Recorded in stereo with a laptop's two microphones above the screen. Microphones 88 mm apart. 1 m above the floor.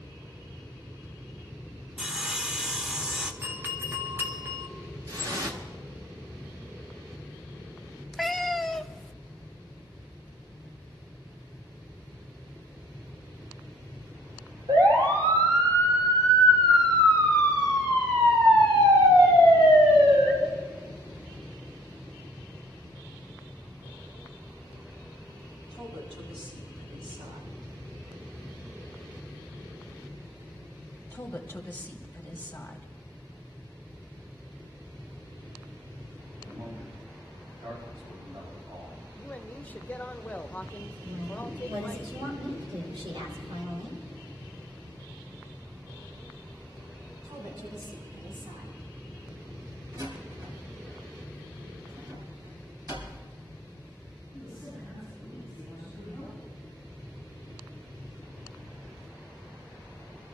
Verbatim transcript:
Took a seat at his side. Tolbert took a seat at his side. For a moment, darkness would envelop all. You and me should get on well, Hawkins. We're all taking What does you want me to do? She asked finally. Tolbert took a seat at his side.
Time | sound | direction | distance
2.0 | sawing | 10° right (ahead or behind) | 1.2 m
3.4 | a doorbell | 30° right (ahead or behind) | 1.8 m
5.1 | dripping | 45° right (ahead or behind) | 1.3 m
8.1 | a cat meowing | centre (ahead or behind) | 0.6 m
14.7 | a siren | 55° right (ahead or behind) | 3.5 m
25.7 | a woman speaking | 70° right (ahead or behind) | 6.5 m
31.1 | a woman speaking | 20° left (ahead or behind) | 2.5 m
36.4 | a man speaking | 70° right (ahead or behind) | 7 m
39.2 | a man speaking | 20° left (ahead or behind) | 0.5 m
41.0 | a woman speaking | 75° right (ahead or behind) | 4 m
47.2 | a woman speaking | 60° right (ahead or behind) | 8.5 m
49.9 | a door slam | 55° right (ahead or behind) | 6 m
54.3 | a man speaking | 40° right (ahead or behind) | 8 m